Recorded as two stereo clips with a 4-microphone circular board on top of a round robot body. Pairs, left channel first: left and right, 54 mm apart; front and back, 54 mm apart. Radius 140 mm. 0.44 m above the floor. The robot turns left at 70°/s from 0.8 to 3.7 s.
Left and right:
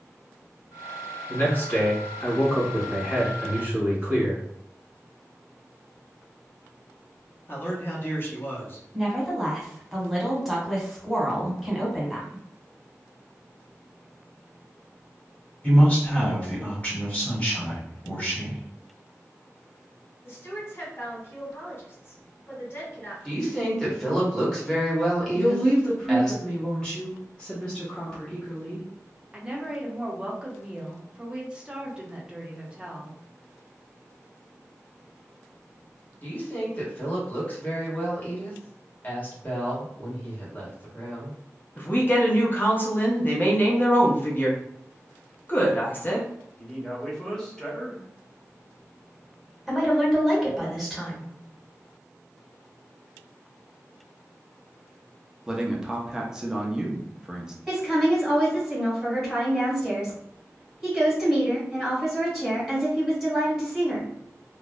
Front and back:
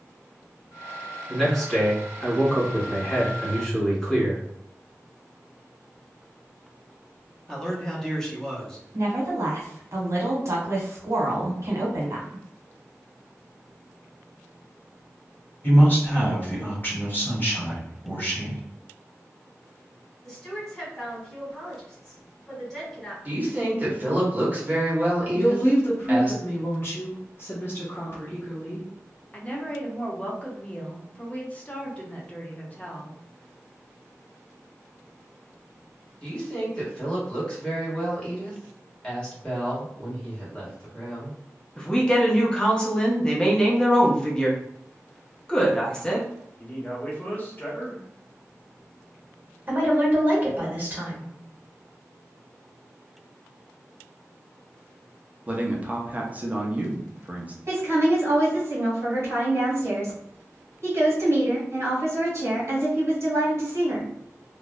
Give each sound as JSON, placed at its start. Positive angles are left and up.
{"t": 1.3, "sound": "a man speaking", "azimuth_deg": 100, "distance_m": 1.6}
{"t": 7.5, "sound": "a man speaking", "azimuth_deg": 75, "distance_m": 1.1}
{"t": 8.9, "sound": "a woman speaking", "azimuth_deg": -175, "distance_m": 1.4}
{"t": 15.6, "sound": "a man speaking", "azimuth_deg": 40, "distance_m": 1.5}
{"t": 20.2, "sound": "a woman speaking", "azimuth_deg": 75, "distance_m": 1.7}
{"t": 23.2, "sound": "a woman speaking", "azimuth_deg": 165, "distance_m": 1.3}
{"t": 25.3, "sound": "a woman speaking", "azimuth_deg": 25, "distance_m": 0.9}
{"t": 29.3, "sound": "a woman speaking", "azimuth_deg": -35, "distance_m": 0.9}
{"t": 36.2, "sound": "a woman speaking", "azimuth_deg": 65, "distance_m": 1.5}
{"t": 41.8, "sound": "a woman speaking", "azimuth_deg": 65, "distance_m": 0.9}
{"t": 46.6, "sound": "a man speaking", "azimuth_deg": 20, "distance_m": 1.3}
{"t": 49.7, "sound": "a woman speaking", "azimuth_deg": -175, "distance_m": 1.5}
{"t": 55.5, "sound": "a man speaking", "azimuth_deg": -155, "distance_m": 0.7}
{"t": 57.7, "sound": "a woman speaking", "azimuth_deg": 180, "distance_m": 1.4}